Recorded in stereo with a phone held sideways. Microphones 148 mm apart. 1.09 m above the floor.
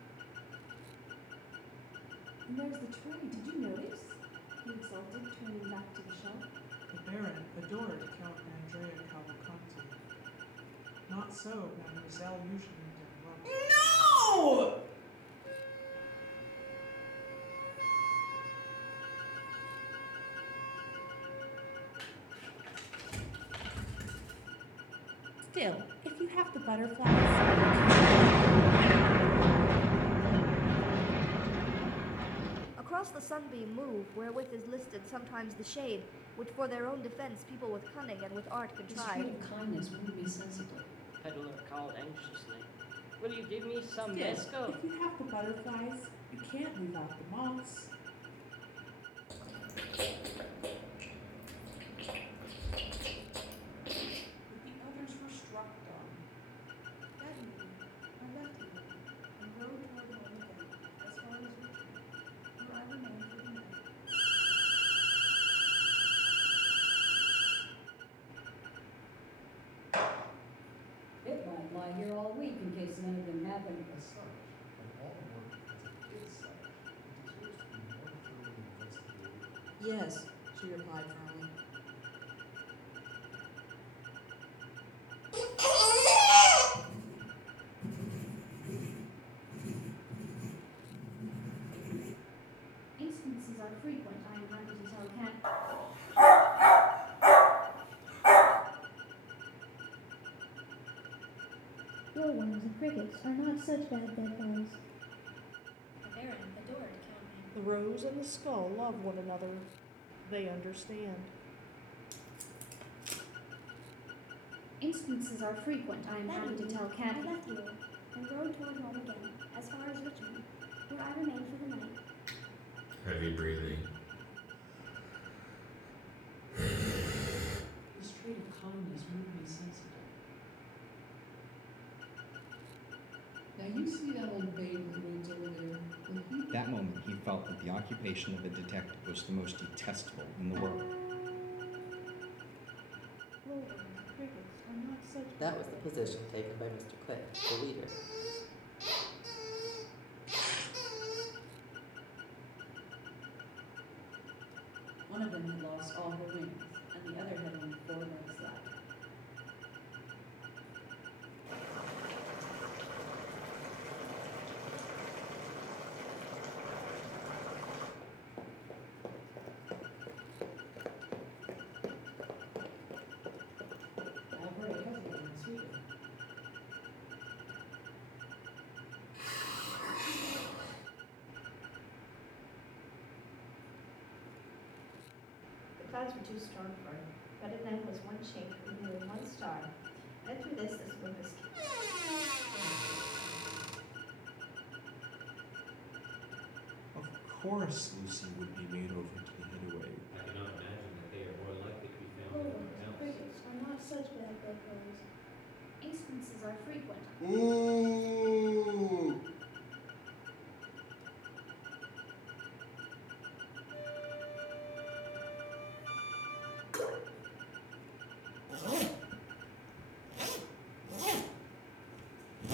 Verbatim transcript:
And there's the tray. Did you notice? He exulted, turning back to the shelf. Baron adored Count Andrea Cavalcanti. Not so Mademoiselle Eugenie de Roc. No! Still, if you have the butterflies... Across the sunbeam move, wherewith is listed sometimes the shade, which for their own defense people with cunning and with art contrive. This of kindness won't be sensible. Peddler called anxiously. Will you give me some mesco? If you have the butterflies, you can't leave out the moths. But the others were struck dumb. That evening, I left England and rode toward home again, as far as Richmond, where I remained for the night. It might lie here all week in case anything happened. As such, and all the work as it is such, it deserves to be more thoroughly investigated. Yes, she replied firmly. Instances are frequent, I am happy to tell Cat. Glowworms and crickets are not such bad bedfellows. The Baron adored Count. The rose and the skull love one another. They understand. Instances are frequent, I am that happy to tell Cat. I left you and rode toward home again, as far as Richmond, where I remained for the night. Heavy breathing. This trait of kindness moved me sensitive. Now you see that old babe that runs over there? At that moment, he felt that the occupation of a detective was the most detestable in the world. That was the position taken by Mister Cliff, the leader. One of them had lost all her wings, and the other had only four legs left. The clouds were too strong for him, but at night was one shade revealing one star, and through this the smoke escaped. Of course Lucy would be made over to the Hideaway. I cannot imagine that they are more likely to be found oh, in the crickets are not such bad bedfellows. Instances are frequent. Ooh!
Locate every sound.
2.5 s a woman speaking: 70° right (ahead or behind), 2 m
6.9 s a woman speaking: 20° right (ahead or behind), 1.5 m
13.4 s a shout: 40° right (ahead or behind), 2.5 m
15.4 s a flute: 85° left, 1.1 m
22.0 s crumpling: centre (ahead or behind), 4 m
25.4 s a woman speaking: 70° right (ahead or behind), 0.7 m
27.0 s an explosion: 15° right (ahead or behind), 1.0 m
32.8 s a woman speaking: 5° right (ahead or behind), 0.6 m
38.9 s a woman speaking: 65° left (ahead or behind), 2.5 m
41.1 s a man speaking: 5° right (ahead or behind), 1.3 m
44.0 s a woman speaking: 70° left (ahead or behind), 1.9 m
49.3 s chewing: 20° right (ahead or behind), 2.5 m
54.5 s a woman speaking: 70° right (ahead or behind), 3 m
57.2 s a woman speaking: 80° right, 2 m
64.1 s an alarm: 75° right (ahead or behind), 0.9 m
69.9 s a gunshot: 65° right (ahead or behind), 3 m
71.2 s a woman speaking: 10° right (ahead or behind), 3 m
73.9 s a man speaking: 55° right (ahead or behind), 2.5 m
79.8 s a woman speaking: 25° right (ahead or behind), 1.5 m
85.3 s a baby crying: 35° left (ahead or behind), 2.5 m
86.7 s writing: 15° left (ahead or behind), 3.5 m
93.0 s a woman speaking: 30° right (ahead or behind), 2.5 m
95.4 s a dog barking: 45° left (ahead or behind), 2 m
102.2 s a woman speaking: 65° left (ahead or behind), 0.7 m
106.0 s a woman speaking: 60° left (ahead or behind), 2 m
107.5 s a woman speaking: 55° right (ahead or behind), 0.8 m
112.1 s tape being pulled: 65° right (ahead or behind), 1.6 m
114.8 s a woman speaking: 65° right (ahead or behind), 2.5 m
116.3 s a woman speaking: 45° right (ahead or behind), 1.7 m
122.3 s breathing: 20° right (ahead or behind), 3 m
127.9 s a woman speaking: 30° right (ahead or behind), 5 m
133.6 s a woman speaking: 80° right, 3 m
136.5 s a man speaking: 55° right (ahead or behind), 1.1 m
140.6 s a guitar: 80° right, 2.5 m
143.4 s a woman speaking: 55° right (ahead or behind), 1.7 m
145.4 s a man speaking: 35° left (ahead or behind), 1.5 m
147.3 s a squeak: 55° right (ahead or behind), 2.5 m
150.3 s tearing paper: 80° right, 1.5 m
155.1 s a woman speaking: 60° right (ahead or behind), 2.5 m
161.5 s boiling: 50° right (ahead or behind), 2.5 m
168.0 s running footsteps: 35° left (ahead or behind), 2 m; by 175.2 s 55° right (ahead or behind), 2.5 m
174.3 s a man speaking: 65° right (ahead or behind), 2 m
179.1 s a hiss: 80° left, 3 m
185.8 s a woman speaking: 5° right (ahead or behind), 4 m
191.5 s a squeak: 30° right (ahead or behind), 0.9 m
196.9 s a man speaking: 60° right (ahead or behind), 1.5 m
200.1 s a man speaking: 75° right (ahead or behind), 3 m
202.3 s a woman speaking: 40° left (ahead or behind), 3.5 m
205.8 s a woman speaking: 5° left (ahead or behind), 4.5 m
207.2 s a shout: 60° left (ahead or behind), 1.4 m
213.7 s a flute: 45° left (ahead or behind), 0.6 m
216.7 s dripping: 20° left (ahead or behind), 4.5 m
218.5 s a zipper: 50° right (ahead or behind), 1.1 m